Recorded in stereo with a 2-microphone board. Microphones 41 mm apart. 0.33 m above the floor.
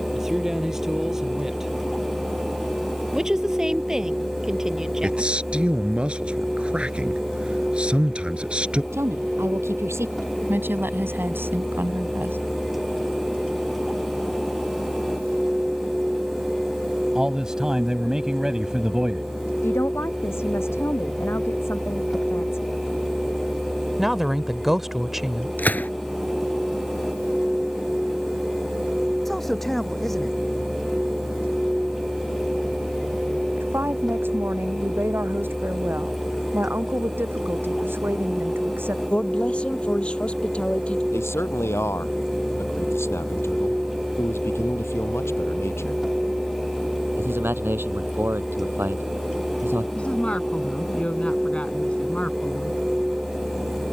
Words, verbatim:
He threw down his tools and went. Which is the same thing, continued Jack. Its steel muscles were cracking. Sometimes it stood. Tell me, I will keep your secret. Mitchie let his head sink on her breast. All this time they were making ready for the voyage. If you don't like this, you must tell me, and I'll get something of the fancy. Now there ain't the ghost of a chance. It's all so terrible, isn't it? At five next morning, we bade our host farewell. My uncle with difficulty persuading him to accept. God bless him for his hospitality. They certainly are, agreed the Snapping Turtle, who was beginning to feel much better natured. As his imagination went forward to a fight, he thought, Missus Marple, you have not forgotten Missus Marple.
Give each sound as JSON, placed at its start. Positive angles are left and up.
{"t": 0.1, "sound": "a man speaking", "side_deg": -10}
{"t": 3.1, "sound": "a woman speaking", "side_deg": -10}
{"t": 5.0, "sound": "a man speaking", "side_deg": -25}
{"t": 8.9, "sound": "a woman speaking", "side_deg": -85}
{"t": 10.5, "sound": "a woman speaking", "side_deg": -60}
{"t": 17.1, "sound": "a man speaking", "side_deg": -15}
{"t": 19.6, "sound": "a woman speaking", "side_deg": 70}
{"t": 24.0, "sound": "a woman speaking", "side_deg": -5}
{"t": 25.6, "sound": "a gunshot", "side_deg": 45}
{"t": 29.2, "sound": "a man speaking", "side_deg": 5}
{"t": 33.6, "sound": "a woman speaking", "side_deg": -55}
{"t": 39.1, "sound": "a woman speaking", "side_deg": 25}
{"t": 41.1, "sound": "a man speaking", "side_deg": 75}
{"t": 47.2, "sound": "a man speaking", "side_deg": -60}
{"t": 50.0, "sound": "a woman speaking", "side_deg": 25}